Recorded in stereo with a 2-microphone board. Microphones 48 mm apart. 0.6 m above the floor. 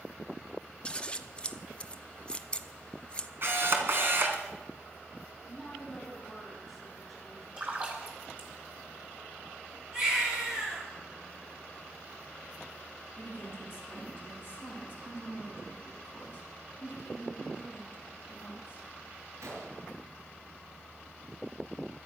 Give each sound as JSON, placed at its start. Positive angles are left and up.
{"t": 0.8, "sound": "scissors", "side_deg": 20, "distance_m": 0.7}
{"t": 3.4, "sound": "a camera shutter", "side_deg": -50, "distance_m": 2.5}
{"t": 5.5, "sound": "a woman speaking", "side_deg": 5, "distance_m": 5.5}
{"t": 7.6, "sound": "a splash", "side_deg": -30, "distance_m": 3.0}
{"t": 9.9, "sound": "a baby crying", "side_deg": -15, "distance_m": 9.5}
{"t": 13.2, "sound": "a woman speaking", "side_deg": 40, "distance_m": 5.0}
{"t": 19.4, "sound": "a gunshot", "side_deg": -80, "distance_m": 4.0}